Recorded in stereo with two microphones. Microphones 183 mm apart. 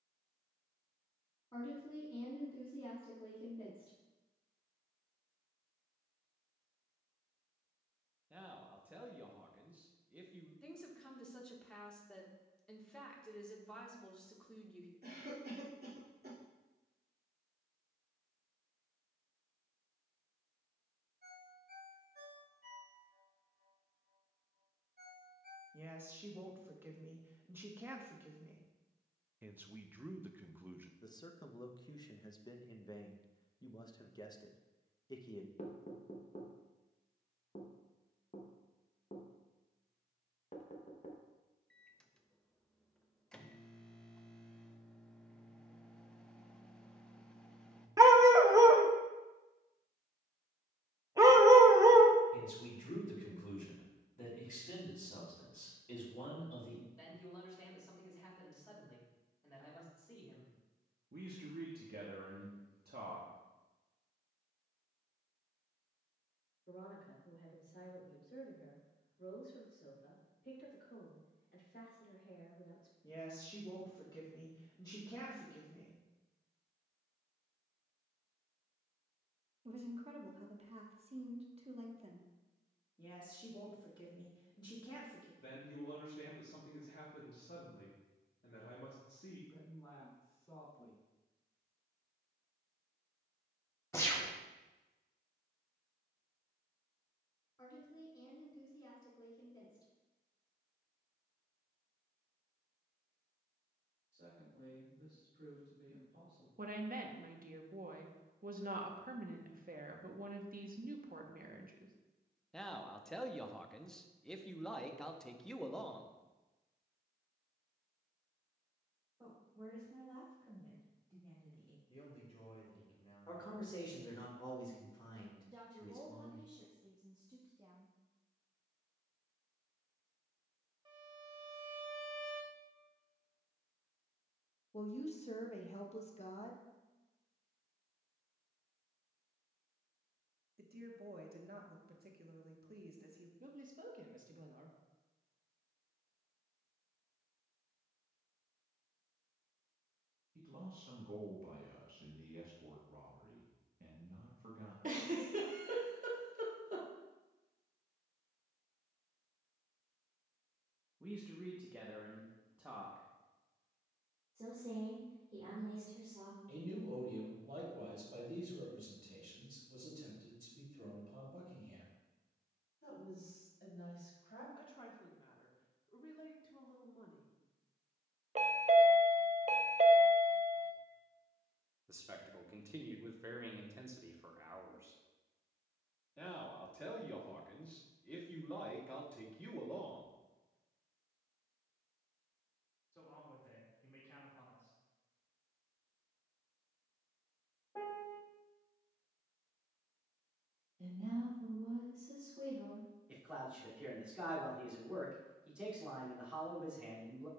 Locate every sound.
1.5 s a woman speaking: 30° left (ahead or behind), 1.8 m
8.3 s a man speaking: 10° right (ahead or behind), 0.8 m
10.6 s a woman speaking: 5° left (ahead or behind), 1.3 m
15.0 s a cough: 60° right (ahead or behind), 2.5 m
21.2 s a ringtone: 60° right (ahead or behind), 2.0 m
25.7 s a woman speaking: 10° right (ahead or behind), 1.0 m
29.4 s a man speaking: 10° right (ahead or behind), 0.6 m
31.0 s a man speaking: 20° left (ahead or behind), 0.6 m
35.6 s knocking: 40° left (ahead or behind), 0.8 m
41.7 s a microwave: 5° left (ahead or behind), 0.5 m
48.0 s a dog barking: 20° right (ahead or behind), 0.7 m
52.3 s a man speaking: 45° left (ahead or behind), 3 m
57.0 s a man speaking: 20° left (ahead or behind), 1.9 m
61.1 s a man speaking: 60° right (ahead or behind), 0.9 m
66.7 s a woman speaking: 70° left (ahead or behind), 3 m
73.0 s a woman speaking: 20° left (ahead or behind), 1.3 m
79.7 s a woman speaking: 35° right (ahead or behind), 1.0 m
83.0 s a woman speaking: 25° left (ahead or behind), 1.6 m
85.4 s a man speaking: 65° left (ahead or behind), 1.1 m
89.5 s a man speaking: 20° left (ahead or behind), 3 m
93.9 s a gunshot: 15° left (ahead or behind), 1.4 m
97.6 s a woman speaking: 25° left (ahead or behind), 3 m
104.1 s a man speaking: 75° right (ahead or behind), 2.5 m
106.6 s a woman speaking: 50° right (ahead or behind), 0.8 m
112.5 s a man speaking: 5° left (ahead or behind), 0.6 m
119.2 s a woman speaking: 20° right (ahead or behind), 3.5 m
121.9 s a man speaking: 35° left (ahead or behind), 2.0 m
123.3 s a man speaking: 25° left (ahead or behind), 1.8 m
125.5 s a woman speaking: 20° right (ahead or behind), 0.9 m
130.8 s a violin: 30° right (ahead or behind), 1.6 m
134.7 s a woman speaking: 35° left (ahead or behind), 0.9 m
140.6 s a woman speaking: 60° right (ahead or behind), 1.0 m
143.4 s a man speaking: 45° right (ahead or behind), 1.1 m
150.3 s a man speaking: 50° right (ahead or behind), 1.1 m
154.8 s a giggle: 45° right (ahead or behind), 1.1 m
161.0 s a man speaking: 10° right (ahead or behind), 0.9 m
164.3 s a woman speaking: 30° right (ahead or behind), 1.8 m
166.5 s a man speaking: 50° right (ahead or behind), 3 m
172.8 s a woman speaking: 70° left (ahead or behind), 3 m
174.6 s a woman speaking: 25° left (ahead or behind), 1.2 m
178.3 s a chime: 40° right (ahead or behind), 0.6 m
181.9 s a man speaking: 15° right (ahead or behind), 0.9 m
186.2 s a man speaking: 5° left (ahead or behind), 1.6 m
192.9 s a man speaking: 15° left (ahead or behind), 2 m
197.8 s a piano: 15° left (ahead or behind), 1.1 m
200.8 s a woman speaking: 40° right (ahead or behind), 2.5 m
203.1 s a man speaking: 5° right (ahead or behind), 2.5 m